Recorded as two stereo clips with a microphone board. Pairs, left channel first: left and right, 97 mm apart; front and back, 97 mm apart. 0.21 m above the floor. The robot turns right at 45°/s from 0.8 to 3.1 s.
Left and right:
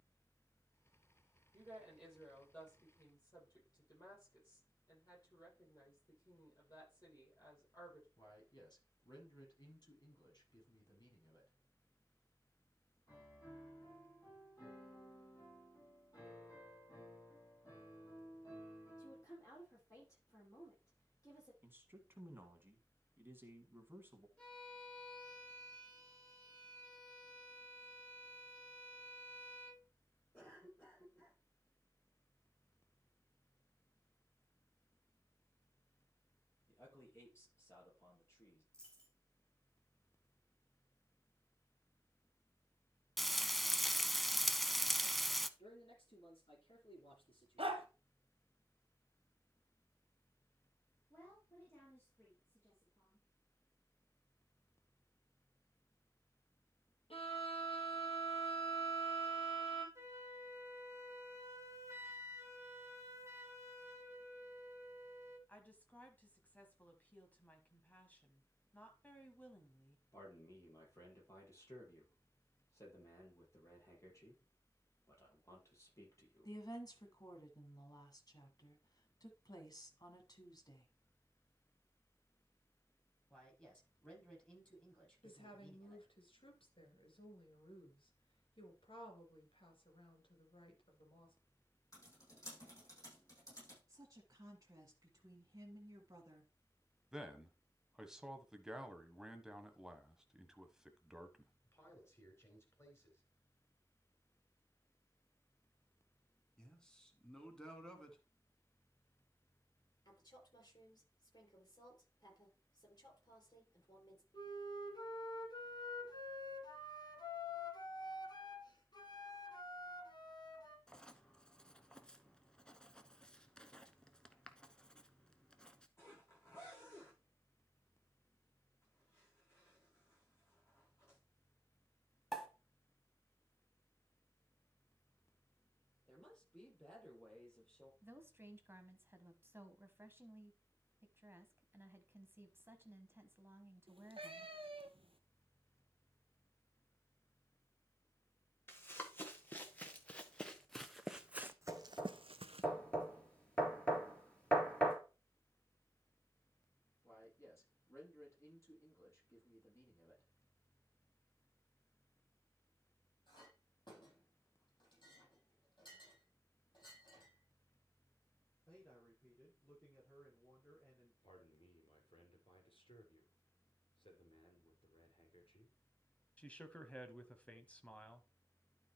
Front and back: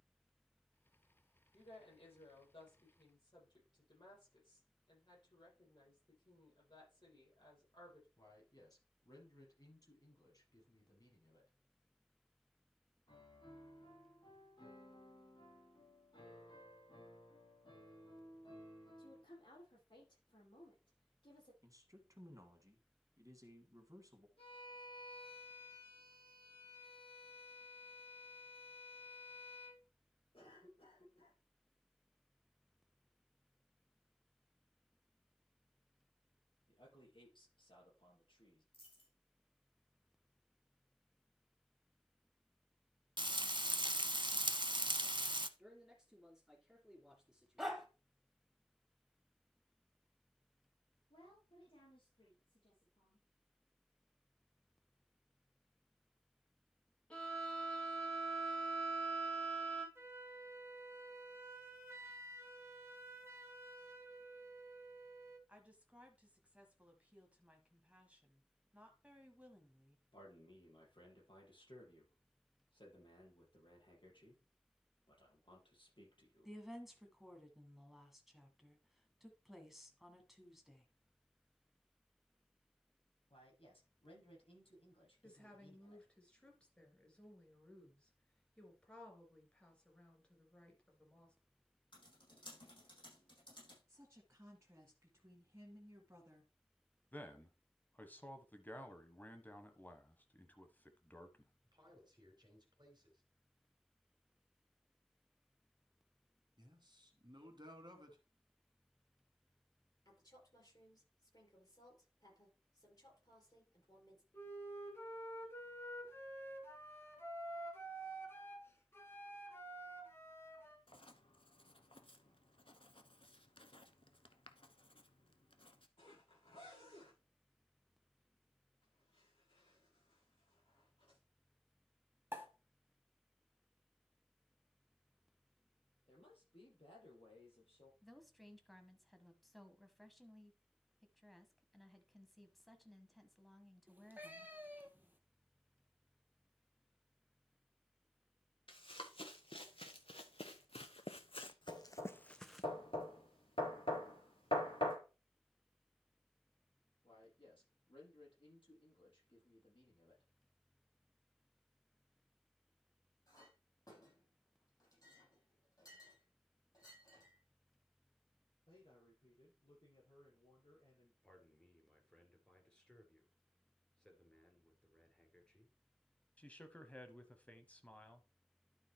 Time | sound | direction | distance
1.5 | a woman speaking | 35° right | 6.5 m
8.2 | a man speaking | 45° left | 5.5 m
13.1 | a piano | 40° left | 7.5 m
19.0 | a woman speaking | 30° left | 7.5 m
21.6 | a man speaking | 145° right | 1.8 m
24.4 | a violin | 15° left | 5.5 m
30.3 | a cough | 20° left | 8 m
36.7 | a man speaking | 30° left | 4.5 m
38.7 | a dropped coin | 5° left | 3 m
43.2 | frying | straight behind | 0.5 m
45.6 | a man speaking | 90° left | 2.5 m
47.6 | a dog barking | 95° right | 1.6 m
51.1 | a woman speaking | 25° left | 3.5 m
57.1 | a violin | 80° left | 2 m
60.0 | a flute | 130° right | 1.4 m
65.5 | a woman speaking | 130° left | 1.4 m
70.1 | a man speaking | 30° left | 4.5 m
76.5 | a woman speaking | 95° left | 1.7 m
83.3 | a man speaking | 15° left | 7 m
85.2 | a woman speaking | 75° left | 3 m
91.9 | typing on a keyboard | 35° left | 6 m
93.9 | a woman speaking | 125° right | 1.7 m
97.1 | a man speaking | 20° right | 1.1 m
101.7 | a man speaking | 150° left | 3 m
106.6 | a man speaking | 170° left | 2 m
110.0 | a woman speaking | 45° left | 5 m
114.3 | a flute | 60° left | 1.7 m
120.9 | writing | 10° left | 0.8 m
126.0 | a zipper | 30° left | 8.5 m
132.3 | a pop | 175° left | 1.6 m
136.1 | a woman speaking | 10° left | 7.5 m
138.0 | a woman speaking | 90° right | 1.1 m
143.9 | a cat meowing | 110° right | 0.9 m
148.7 | running footsteps | 25° left | 2 m
151.7 | knocking | 15° left | 3.5 m
157.0 | a man speaking | 30° left | 6 m
163.3 | a clink | 50° left | 5 m
168.7 | a man speaking | 10° left | 8.5 m
171.2 | a man speaking | 80° left | 3 m
176.4 | a man speaking | 45° left | 1.0 m